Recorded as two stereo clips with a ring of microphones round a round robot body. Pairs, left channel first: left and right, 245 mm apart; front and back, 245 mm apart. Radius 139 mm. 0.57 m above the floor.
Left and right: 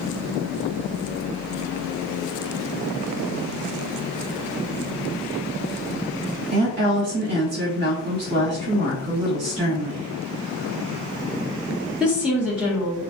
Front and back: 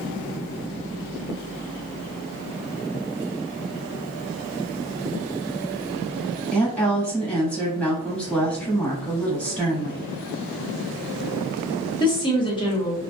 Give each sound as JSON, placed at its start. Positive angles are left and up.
{"t": 6.5, "sound": "a woman speaking", "azimuth_deg": -85, "distance_m": 1.7}
{"t": 12.0, "sound": "a woman speaking", "azimuth_deg": -15, "distance_m": 1.1}